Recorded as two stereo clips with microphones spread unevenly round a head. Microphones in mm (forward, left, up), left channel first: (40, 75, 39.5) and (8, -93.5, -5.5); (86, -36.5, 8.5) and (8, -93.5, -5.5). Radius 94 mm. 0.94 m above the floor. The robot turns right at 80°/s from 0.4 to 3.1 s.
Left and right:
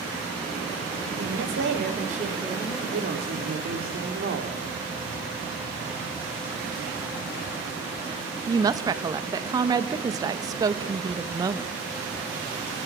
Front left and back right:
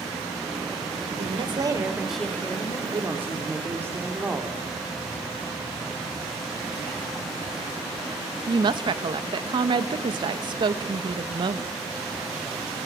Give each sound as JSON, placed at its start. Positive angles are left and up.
{"t": 1.2, "sound": "a woman speaking", "azimuth_deg": -130, "distance_m": 4.5}
{"t": 2.9, "sound": "a woman speaking", "azimuth_deg": -90, "distance_m": 3.5}
{"t": 8.5, "sound": "a woman speaking", "azimuth_deg": -155, "distance_m": 1.2}